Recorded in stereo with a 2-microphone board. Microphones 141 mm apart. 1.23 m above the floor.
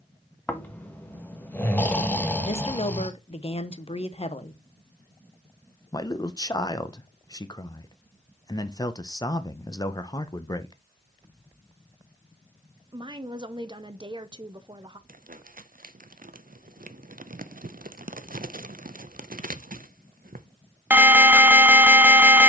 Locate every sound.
0.5 s snoring: 10° left (ahead or behind), 1.1 m
2.4 s a woman speaking: 40° left (ahead or behind), 0.8 m
5.9 s a man speaking: 30° left (ahead or behind), 0.8 m
12.9 s a woman speaking: 35° right (ahead or behind), 0.7 m
15.1 s crumpling: 75° right (ahead or behind), 0.5 m
20.9 s an alarm: 10° right (ahead or behind), 0.5 m